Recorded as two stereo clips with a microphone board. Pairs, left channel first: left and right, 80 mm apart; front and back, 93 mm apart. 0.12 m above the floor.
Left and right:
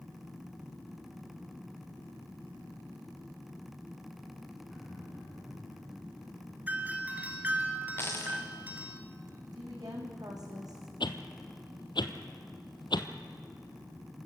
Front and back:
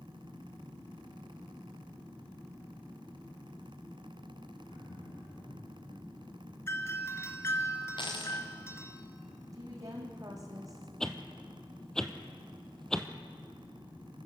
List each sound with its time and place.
4.6 s laughter: 5° right, 8 m; by 6.1 s 10° right, 7 m
6.7 s a doorbell: 35° right, 1.9 m
8.0 s a dropped coin: 25° left, 3.5 m
9.5 s a woman speaking: 130° right, 6 m
11.0 s a whoosh: 80° left, 1.3 m